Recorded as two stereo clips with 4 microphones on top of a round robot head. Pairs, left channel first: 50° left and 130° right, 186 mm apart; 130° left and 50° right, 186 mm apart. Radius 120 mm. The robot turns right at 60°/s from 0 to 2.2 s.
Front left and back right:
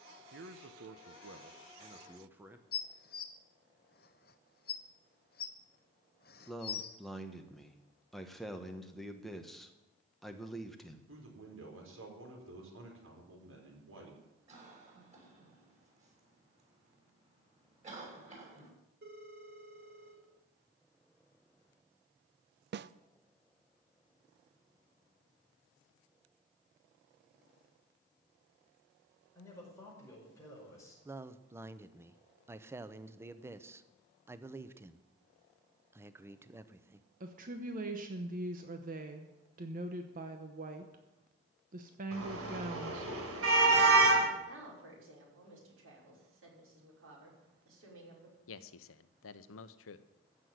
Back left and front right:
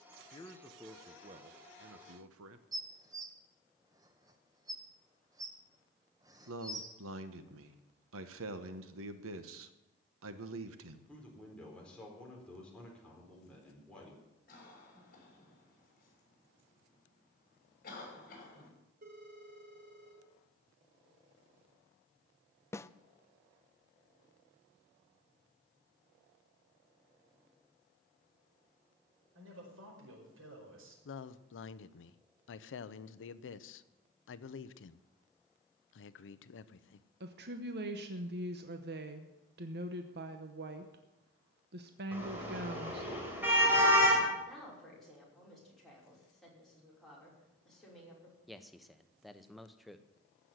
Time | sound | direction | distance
0.3 | a man speaking | 165° right | 0.8 m
2.7 | dishes clattering | 20° left | 0.6 m
6.5 | a man speaking | 40° right | 1.1 m
11.1 | a man speaking | 145° right | 4.5 m
14.5 | a cough | 175° left | 6.5 m
19.0 | a phone ringing | 90° right | 4 m
22.7 | a snare drum | 155° right | 0.5 m
29.4 | a man speaking | 25° right | 5 m
31.1 | a man speaking | 150° left | 0.7 m
37.2 | a woman speaking | 80° right | 1.0 m
42.1 | a car horn | 125° right | 3.5 m
44.5 | a woman speaking | 140° right | 5.5 m
48.5 | a man speaking | 40° left | 0.8 m